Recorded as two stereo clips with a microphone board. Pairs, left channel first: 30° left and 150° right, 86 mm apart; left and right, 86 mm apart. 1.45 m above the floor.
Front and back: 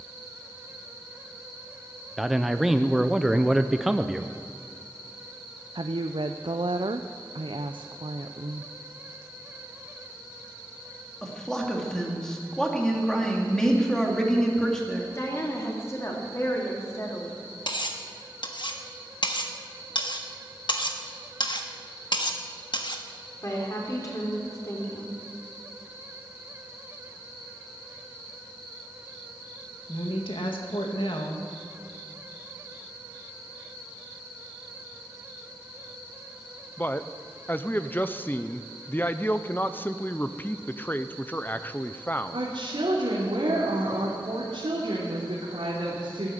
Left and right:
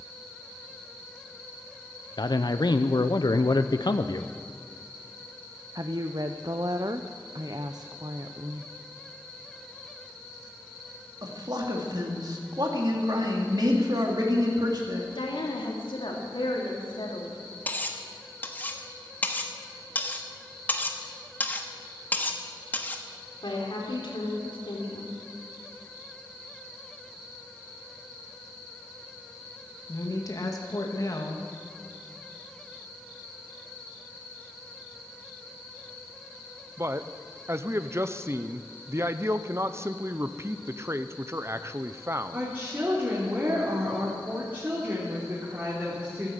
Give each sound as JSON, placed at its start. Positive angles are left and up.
{"t": 2.2, "sound": "a man speaking", "azimuth_deg": 125, "distance_m": 0.6}
{"t": 5.8, "sound": "a woman speaking", "azimuth_deg": -130, "distance_m": 0.6}
{"t": 11.2, "sound": "a man speaking", "azimuth_deg": -55, "distance_m": 2.5}
{"t": 15.2, "sound": "a woman speaking", "azimuth_deg": 85, "distance_m": 3.5}
{"t": 17.7, "sound": "cutlery clinking", "azimuth_deg": 25, "distance_m": 1.3}
{"t": 23.4, "sound": "a woman speaking", "azimuth_deg": 80, "distance_m": 4.0}
{"t": 29.9, "sound": "a woman speaking", "azimuth_deg": 45, "distance_m": 2.0}
{"t": 36.8, "sound": "a man speaking", "azimuth_deg": -35, "distance_m": 0.7}
{"t": 42.3, "sound": "a woman speaking", "azimuth_deg": -155, "distance_m": 3.0}